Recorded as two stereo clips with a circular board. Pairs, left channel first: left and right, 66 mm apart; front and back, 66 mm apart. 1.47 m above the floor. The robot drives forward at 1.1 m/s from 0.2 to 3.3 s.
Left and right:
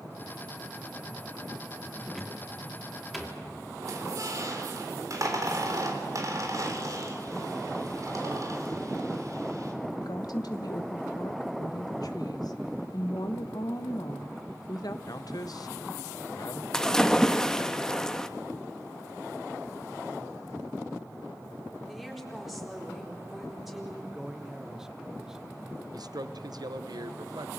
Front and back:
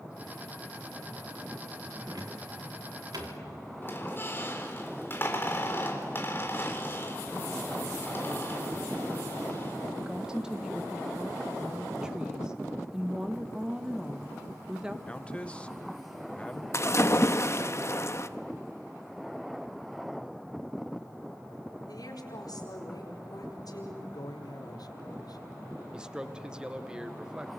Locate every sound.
2.1 s a cupboard door: 175° left, 2.5 m; by 3.4 s straight behind, 3.5 m
3.8 s a squeak: 55° right, 3.5 m
10.0 s a woman speaking: 100° left, 1.3 m
15.1 s a man speaking: 70° left, 1.5 m
16.7 s a splash: 10° left, 1.0 m
21.9 s a woman speaking: 5° right, 4.5 m
24.0 s a man speaking: 10° right, 1.2 m
25.9 s a man speaking: 105° right, 1.1 m